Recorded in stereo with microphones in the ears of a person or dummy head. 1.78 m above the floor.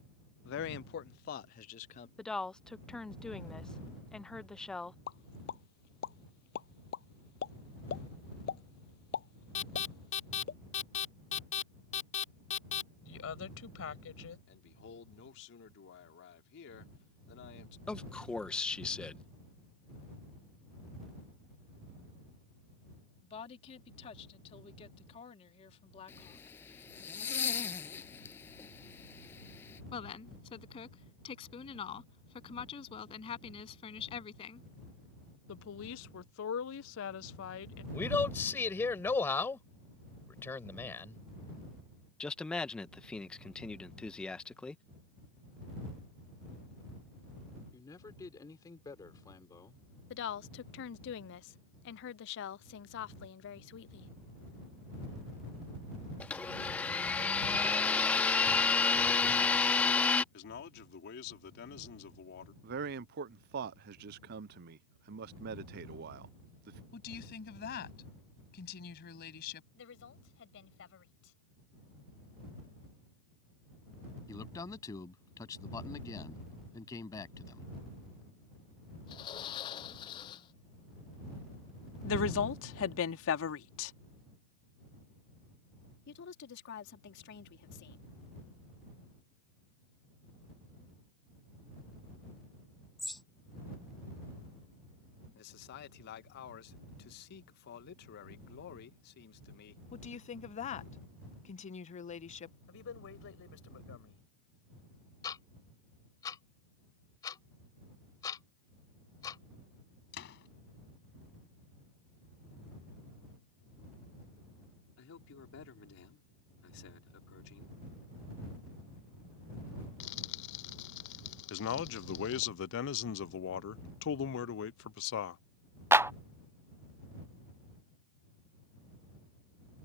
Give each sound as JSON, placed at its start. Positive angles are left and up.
{"t": 0.5, "sound": "a man speaking", "side_deg": 75}
{"t": 2.2, "sound": "a woman speaking", "side_deg": 5}
{"t": 5.1, "sound": "a pop", "side_deg": 55}
{"t": 9.6, "sound": "an alarm", "side_deg": 35}
{"t": 13.0, "sound": "a woman speaking", "side_deg": 80}
{"t": 14.5, "sound": "a man speaking", "side_deg": 65}
{"t": 17.9, "sound": "a man speaking", "side_deg": 5}
{"t": 23.2, "sound": "a woman speaking", "side_deg": 35}
{"t": 26.1, "sound": "a zipper", "side_deg": 15}
{"t": 29.9, "sound": "a woman speaking", "side_deg": 30}
{"t": 35.5, "sound": "a woman speaking", "side_deg": 80}
{"t": 37.9, "sound": "a man speaking", "side_deg": 15}
{"t": 42.2, "sound": "a man speaking", "side_deg": 5}
{"t": 47.7, "sound": "a man speaking", "side_deg": 20}
{"t": 50.1, "sound": "a woman speaking", "side_deg": 70}
{"t": 56.2, "sound": "a blender", "side_deg": 10}
{"t": 60.3, "sound": "a man speaking", "side_deg": 65}
{"t": 62.6, "sound": "a man speaking", "side_deg": -50}
{"t": 66.9, "sound": "a woman speaking", "side_deg": 55}
{"t": 69.7, "sound": "a woman speaking", "side_deg": 75}
{"t": 74.3, "sound": "a man speaking", "side_deg": 20}
{"t": 79.1, "sound": "a sliding door", "side_deg": 30}
{"t": 82.0, "sound": "a woman speaking", "side_deg": 80}
{"t": 86.1, "sound": "a woman speaking", "side_deg": 65}
{"t": 93.0, "sound": "a bird", "side_deg": 0}
{"t": 95.3, "sound": "a man speaking", "side_deg": 60}
{"t": 99.9, "sound": "a woman speaking", "side_deg": 40}
{"t": 102.7, "sound": "a man speaking", "side_deg": 75}
{"t": 105.2, "sound": "ticking", "side_deg": 20}
{"t": 110.1, "sound": "a door slam", "side_deg": 60}
{"t": 115.0, "sound": "a man speaking", "side_deg": 75}
{"t": 120.0, "sound": "frying", "side_deg": 70}
{"t": 121.5, "sound": "a man speaking", "side_deg": 70}
{"t": 125.9, "sound": "a clap", "side_deg": -15}